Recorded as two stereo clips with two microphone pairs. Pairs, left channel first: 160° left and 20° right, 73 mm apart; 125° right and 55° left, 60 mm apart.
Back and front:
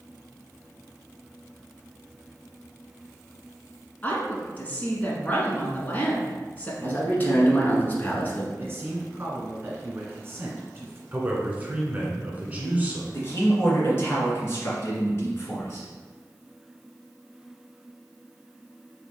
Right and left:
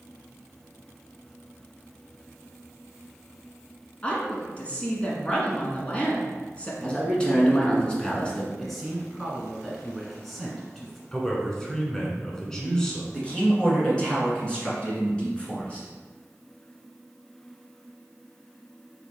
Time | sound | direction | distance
4.0 | a woman speaking | 165° right | 1.2 m
6.8 | a man speaking | 175° right | 1.2 m
8.6 | a man speaking | 40° right | 1.4 m
11.1 | a man speaking | 60° right | 1.1 m
13.1 | a man speaking | straight behind | 1.7 m